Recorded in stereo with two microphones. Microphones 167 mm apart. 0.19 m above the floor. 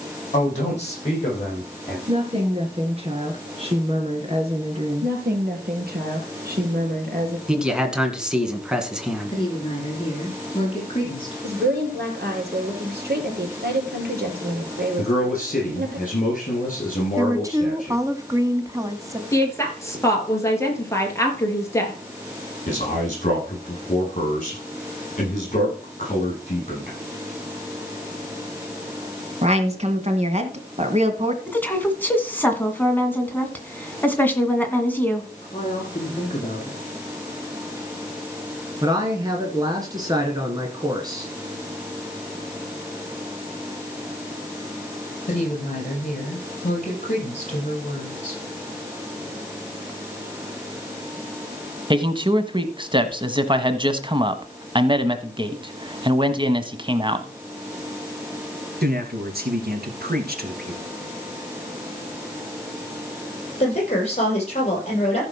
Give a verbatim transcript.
Oh, don't speak of them. Nothing, nothing, child, she murmured as in a dream. Nothing, nothing, child, she murmured as if... Hinkia had time to seize and press his hand. But he would neither hear nor get credence. His brilliant black eyes were looking straight at the excited country gentleman. The girl was sitting as motionless as a marble statue. There were two olive green pellets. The exact spot was identified after his death. His eyes dropped before hers, and his dark color deepened. Rhymes come from your head, but real poetry. The trifle too subtle for a man's intellect, especially when that man is you. I often think about it. But I have at last decided on my course. But he would neither hear nor give credence to her words. Taking two or three steps as if I had just come up, I met him at the gate, and went in as he came out. Soon afterwards, he began to preach to the people. The vicar saw his trouble and rode up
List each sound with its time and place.
0.3 s a man speaking: 45° left (ahead or behind), 7.5 m; by 2.0 s 30° left (ahead or behind), 7 m
2.1 s a woman speaking: 35° right (ahead or behind), 3.5 m
5.0 s a woman speaking: 65° right (ahead or behind), 4.5 m
7.5 s a man speaking: 5° right (ahead or behind), 1.9 m
9.3 s a woman speaking: 30° left (ahead or behind), 3 m
11.4 s a woman speaking: 75° right (ahead or behind), 5 m
15.0 s a man speaking: 50° left (ahead or behind), 8 m
17.2 s a woman speaking: 20° right (ahead or behind), 1.3 m
19.3 s a woman speaking: 15° left (ahead or behind), 3.5 m
22.7 s a man speaking: 45° left (ahead or behind), 9 m
29.4 s a woman speaking: 40° right (ahead or behind), 2 m
31.5 s a woman speaking: 10° left (ahead or behind), 2 m
35.4 s a man speaking: 40° left (ahead or behind), 2.5 m
38.8 s a man speaking: 25° right (ahead or behind), 2 m
45.3 s a woman speaking: 45° left (ahead or behind), 5 m
51.9 s a man speaking: 30° right (ahead or behind), 1.2 m
58.8 s a man speaking: 70° right (ahead or behind), 3 m
63.6 s a woman speaking: 40° left (ahead or behind), 5.5 m